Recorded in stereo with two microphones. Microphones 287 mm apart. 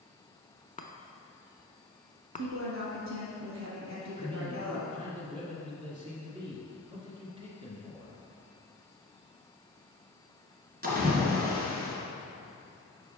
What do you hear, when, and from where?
0.8 s a chime: 25° left (ahead or behind), 0.6 m
2.4 s a woman speaking: 50° right (ahead or behind), 1.8 m
4.2 s a man speaking: 15° right (ahead or behind), 1.9 m
10.8 s a splash: 35° right (ahead or behind), 1.7 m